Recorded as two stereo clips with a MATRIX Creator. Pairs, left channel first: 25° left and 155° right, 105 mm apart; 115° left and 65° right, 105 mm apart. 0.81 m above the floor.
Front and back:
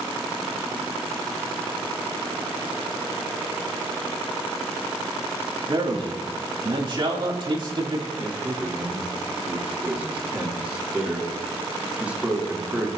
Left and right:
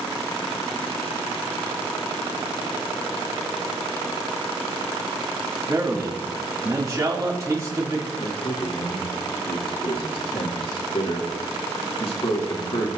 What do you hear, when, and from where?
5.7 s a man speaking: 125° right, 2.5 m
8.2 s a man speaking: 130° left, 2.5 m